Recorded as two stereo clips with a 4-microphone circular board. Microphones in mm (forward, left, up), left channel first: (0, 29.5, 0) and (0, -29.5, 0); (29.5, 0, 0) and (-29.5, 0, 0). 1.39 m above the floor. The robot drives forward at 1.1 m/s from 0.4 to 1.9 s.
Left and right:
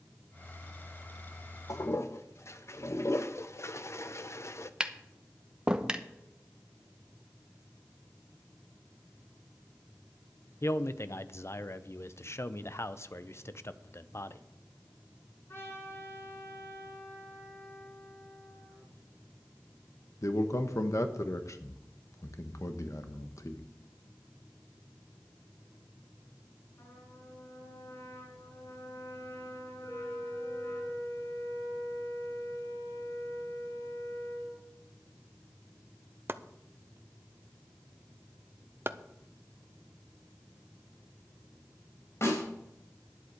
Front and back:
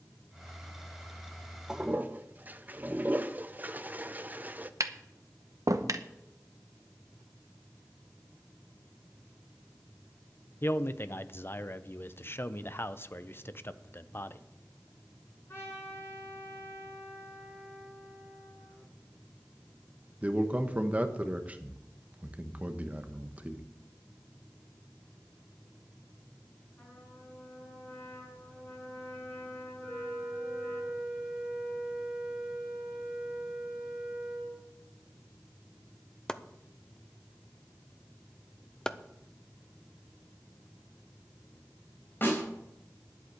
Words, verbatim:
The only thing I desire of you is to show me the house where you stitched up the dead body. They will come from that direction, looking toward the Admiralty.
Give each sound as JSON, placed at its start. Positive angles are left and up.
{"t": 1.7, "sound": "a toilet flushing", "azimuth_deg": 95, "distance_m": 0.5}
{"t": 4.8, "sound": "tapping", "azimuth_deg": -165, "distance_m": 0.8}
{"t": 10.6, "sound": "a man speaking", "azimuth_deg": 50, "distance_m": 0.6}
{"t": 15.5, "sound": "a trumpet", "azimuth_deg": 45, "distance_m": 8.5}
{"t": 20.2, "sound": "a man speaking", "azimuth_deg": 115, "distance_m": 1.1}
{"t": 26.8, "sound": "a trumpet", "azimuth_deg": 60, "distance_m": 6.5}
{"t": 29.8, "sound": "a flute", "azimuth_deg": 100, "distance_m": 6.5}
{"t": 36.3, "sound": "chopping", "azimuth_deg": -70, "distance_m": 0.5}
{"t": 42.2, "sound": "a snare drum", "azimuth_deg": 50, "distance_m": 4.0}